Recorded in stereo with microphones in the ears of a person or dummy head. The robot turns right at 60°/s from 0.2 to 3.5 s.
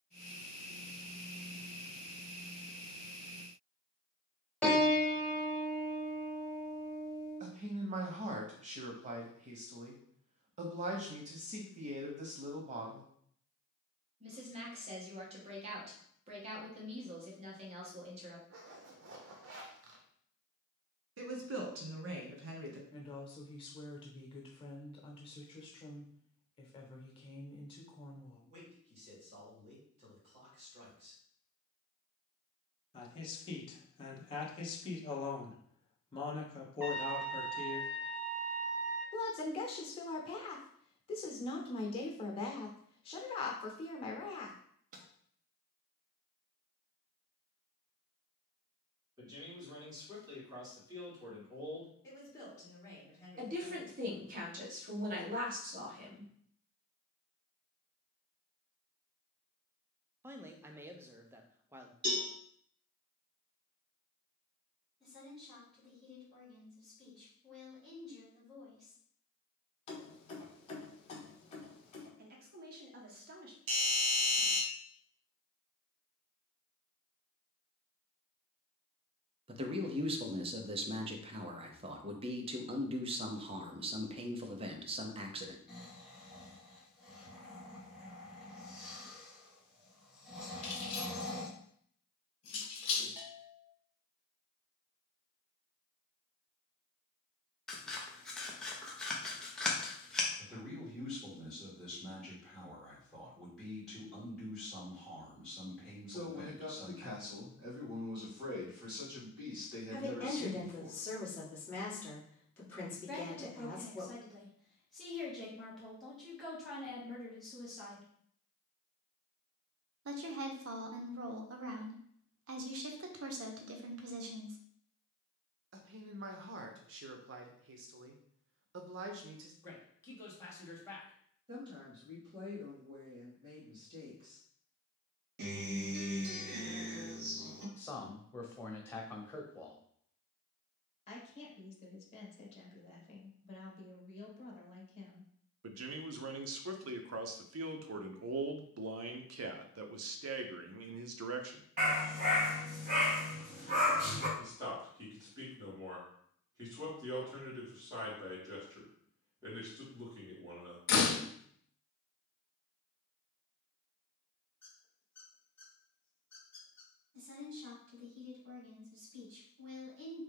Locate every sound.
4.6 s a piano: 5° left (ahead or behind), 0.7 m
7.4 s a man speaking: 40° right (ahead or behind), 0.7 m
14.2 s a woman speaking: 35° right (ahead or behind), 1.5 m
18.5 s a zipper: 70° right (ahead or behind), 0.7 m
21.2 s a woman speaking: 75° right (ahead or behind), 1.3 m
22.9 s a woman speaking: 25° left (ahead or behind), 0.8 m
28.5 s a man speaking: 35° right (ahead or behind), 2 m
32.9 s a man speaking: 30° left (ahead or behind), 1.2 m
36.8 s a trumpet: 10° right (ahead or behind), 1.1 m
39.1 s a woman speaking: 30° left (ahead or behind), 0.7 m
44.9 s a microwave: 45° right (ahead or behind), 0.7 m
49.2 s a man speaking: 20° right (ahead or behind), 2.5 m
52.0 s a woman speaking: 20° left (ahead or behind), 2.0 m
53.4 s a woman speaking: 50° right (ahead or behind), 1.4 m
60.2 s a man speaking: 15° right (ahead or behind), 0.5 m
62.0 s a cowbell: 30° right (ahead or behind), 2.5 m
65.0 s a woman speaking: centre (ahead or behind), 2 m
69.9 s keys jangling: 40° left (ahead or behind), 1.1 m
72.2 s a woman speaking: 55° right (ahead or behind), 1.1 m
73.7 s a doorbell: 70° right (ahead or behind), 1.4 m
79.5 s a man speaking: 30° right (ahead or behind), 0.7 m
85.7 s snoring: centre (ahead or behind), 1.9 m
90.6 s keys jangling: 40° left (ahead or behind), 1.5 m
93.2 s a bell: 10° right (ahead or behind), 1.1 m
97.7 s scissors: 5° left (ahead or behind), 0.8 m
100.4 s a man speaking: centre (ahead or behind), 2 m
106.1 s a man speaking: 20° right (ahead or behind), 2.5 m
109.9 s a woman speaking: 15° left (ahead or behind), 1.9 m
113.1 s a woman speaking: 5° left (ahead or behind), 1.9 m
120.0 s a woman speaking: 75° right (ahead or behind), 0.8 m
125.7 s a man speaking: 65° right (ahead or behind), 0.7 m
129.6 s a man speaking: 15° left (ahead or behind), 1.4 m
131.5 s a woman speaking: 25° right (ahead or behind), 2 m
135.4 s a guitar: 55° right (ahead or behind), 1.1 m
137.8 s a man speaking: 10° left (ahead or behind), 0.7 m
141.1 s a woman speaking: 40° left (ahead or behind), 1.6 m
145.6 s a man speaking: 85° right, 0.6 m
151.8 s a dog barking: 45° right (ahead or behind), 2.5 m
154.4 s a man speaking: 20° right (ahead or behind), 2.5 m
160.9 s a door slam: 60° left (ahead or behind), 0.8 m
164.6 s a squeak: 15° left (ahead or behind), 1.8 m
167.1 s a woman speaking: 80° right, 1.6 m